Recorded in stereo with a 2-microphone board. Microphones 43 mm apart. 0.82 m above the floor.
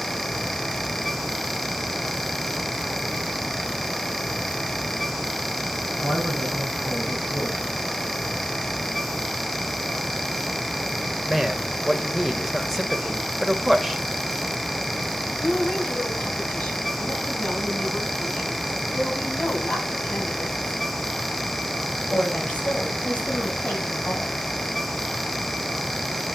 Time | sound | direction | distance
6.0 | a man speaking | 55° left (ahead or behind) | 5 m
11.3 | a man speaking | 5° right (ahead or behind) | 1.8 m
15.4 | a woman speaking | 35° left (ahead or behind) | 5.5 m
22.1 | a woman speaking | 40° left (ahead or behind) | 5 m